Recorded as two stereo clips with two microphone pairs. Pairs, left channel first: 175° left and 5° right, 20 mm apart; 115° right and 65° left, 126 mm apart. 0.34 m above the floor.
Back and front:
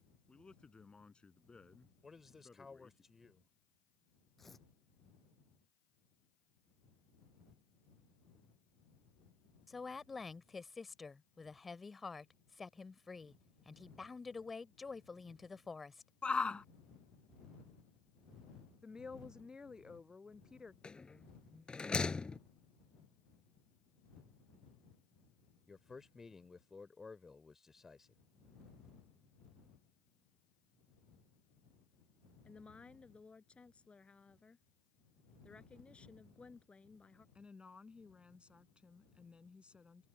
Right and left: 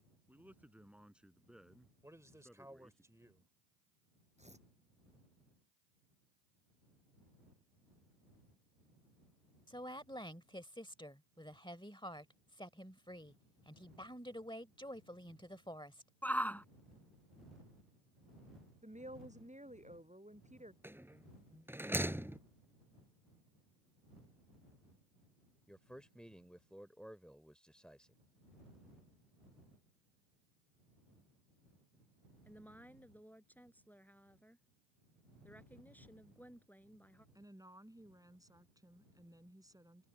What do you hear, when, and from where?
0.3 s a man speaking: 140° left; by 3.0 s 160° left
2.0 s a man speaking: 40° left
4.4 s tearing paper: 95° left
9.7 s a woman speaking: 90° right
16.2 s a shout: 170° left
18.8 s a woman speaking: 45° left
20.8 s a rattle: 135° left
25.7 s a man speaking: 40° right
32.5 s a woman speaking: 170° left
37.4 s a woman speaking: 5° left